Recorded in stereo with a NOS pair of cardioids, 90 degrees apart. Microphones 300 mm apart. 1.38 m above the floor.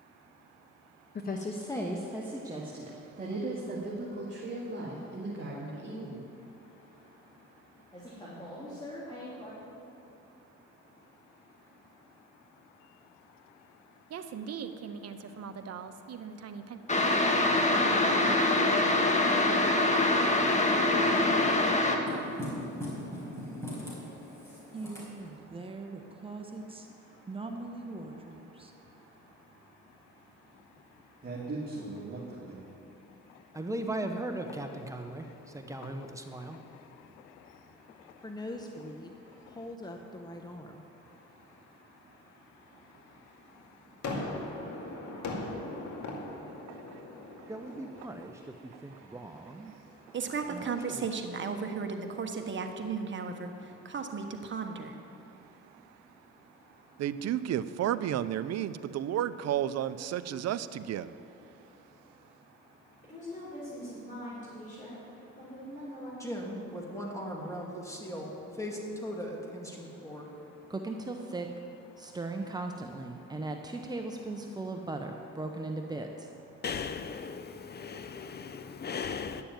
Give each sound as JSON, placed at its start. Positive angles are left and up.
{"t": 1.1, "sound": "a woman speaking", "azimuth_deg": 35, "distance_m": 1.0}
{"t": 7.9, "sound": "a woman speaking", "azimuth_deg": 15, "distance_m": 3.0}
{"t": 14.1, "sound": "a woman speaking", "azimuth_deg": -55, "distance_m": 0.9}
{"t": 16.9, "sound": "boiling", "azimuth_deg": 25, "distance_m": 1.4}
{"t": 22.1, "sound": "knocking", "azimuth_deg": 10, "distance_m": 5.0}
{"t": 24.7, "sound": "a woman speaking", "azimuth_deg": -20, "distance_m": 1.1}
{"t": 31.2, "sound": "a man speaking", "azimuth_deg": -30, "distance_m": 2.5}
{"t": 33.5, "sound": "a man speaking", "azimuth_deg": -10, "distance_m": 1.0}
{"t": 38.2, "sound": "a woman speaking", "azimuth_deg": 15, "distance_m": 0.8}
{"t": 44.0, "sound": "a gunshot", "azimuth_deg": 65, "distance_m": 2.0}
{"t": 47.5, "sound": "a man speaking", "azimuth_deg": -10, "distance_m": 0.5}
{"t": 50.1, "sound": "a woman speaking", "azimuth_deg": -40, "distance_m": 1.2}
{"t": 57.0, "sound": "a man speaking", "azimuth_deg": -60, "distance_m": 0.6}
{"t": 63.0, "sound": "a woman speaking", "azimuth_deg": 25, "distance_m": 4.5}
{"t": 66.2, "sound": "a woman speaking", "azimuth_deg": 10, "distance_m": 2.5}
{"t": 70.7, "sound": "a woman speaking", "azimuth_deg": -15, "distance_m": 0.8}
{"t": 76.6, "sound": "breathing", "azimuth_deg": 35, "distance_m": 0.6}